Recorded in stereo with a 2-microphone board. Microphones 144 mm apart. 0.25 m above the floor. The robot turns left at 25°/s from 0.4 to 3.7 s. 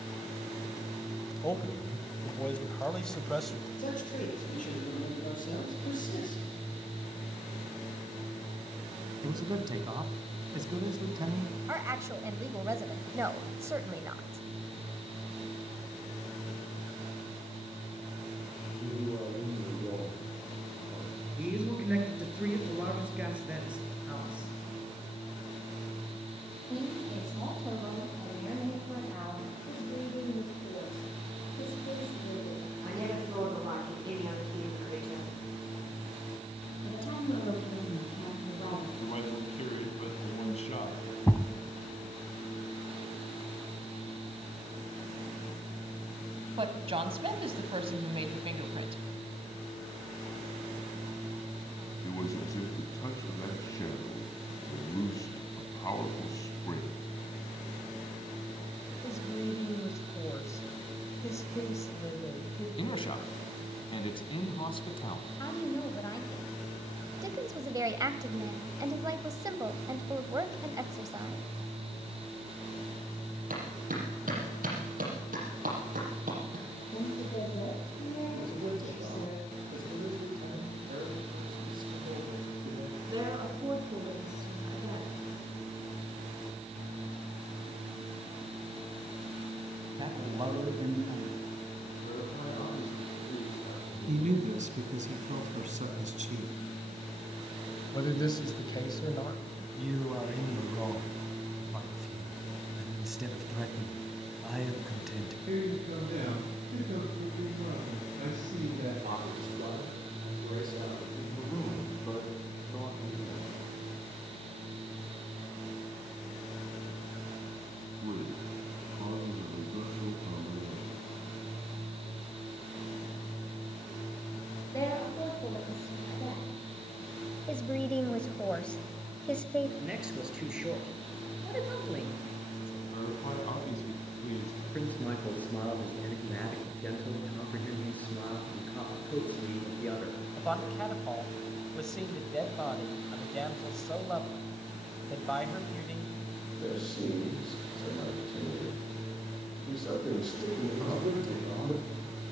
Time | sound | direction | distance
1.4 | a man speaking | 20° left (ahead or behind) | 1.0 m
3.8 | a man speaking | 65° left (ahead or behind) | 7 m
9.2 | a man speaking | 30° right (ahead or behind) | 1.5 m
11.7 | a woman speaking | 20° right (ahead or behind) | 1.0 m
13.1 | a woman speaking | 20° right (ahead or behind) | 0.9 m
18.7 | a man speaking | 10° right (ahead or behind) | 5 m
21.4 | a man speaking | 10° right (ahead or behind) | 4.5 m
26.6 | a woman speaking | 5° right (ahead or behind) | 9.5 m
29.7 | a woman speaking | 75° left (ahead or behind) | 4 m
32.8 | a woman speaking | 35° right (ahead or behind) | 7 m
36.8 | a woman speaking | 40° left (ahead or behind) | 4 m
39.0 | a man speaking | 50° left (ahead or behind) | 2 m
41.3 | a thud | 15° left (ahead or behind) | 0.7 m
46.6 | a woman speaking | 40° right (ahead or behind) | 1.6 m
52.0 | a man speaking | 25° left (ahead or behind) | 1.4 m
59.0 | a woman speaking | 20° left (ahead or behind) | 1.4 m
62.8 | a man speaking | 40° left (ahead or behind) | 1.6 m
65.4 | a woman speaking | 25° left (ahead or behind) | 1.3 m
67.2 | a woman speaking | 25° right (ahead or behind) | 1.0 m
73.5 | a clap | 80° right | 6.5 m
76.9 | a woman speaking | 65° left (ahead or behind) | 5 m
78.3 | a man speaking | 80° right | 8.5 m
83.1 | a woman speaking | 30° right (ahead or behind) | 3.5 m
90.0 | a man speaking | 35° right (ahead or behind) | 1.5 m
92.0 | a man speaking | 60° left (ahead or behind) | 3 m
94.1 | a man speaking | 60° right (ahead or behind) | 1.8 m
97.9 | a man speaking | 30° left (ahead or behind) | 1.2 m
99.8 | a man speaking | centre (ahead or behind) | 1.5 m
105.5 | a man speaking | 70° right (ahead or behind) | 5 m
109.0 | a man speaking | 75° right (ahead or behind) | 9.5 m
111.2 | a man speaking | 15° left (ahead or behind) | 6.5 m
118.0 | a man speaking | 55° right (ahead or behind) | 1.6 m
124.7 | a woman speaking | 20° left (ahead or behind) | 4.5 m
127.5 | a woman speaking | 10° left (ahead or behind) | 1.0 m
129.8 | a man speaking | 5° right (ahead or behind) | 3.5 m
132.9 | a man speaking | 55° left (ahead or behind) | 1.6 m
134.7 | a man speaking | 10° left (ahead or behind) | 3.5 m
140.4 | a man speaking | 5° left (ahead or behind) | 1.3 m
146.6 | a man speaking | centre (ahead or behind) | 8.5 m
150.8 | a man speaking | 80° right | 9.5 m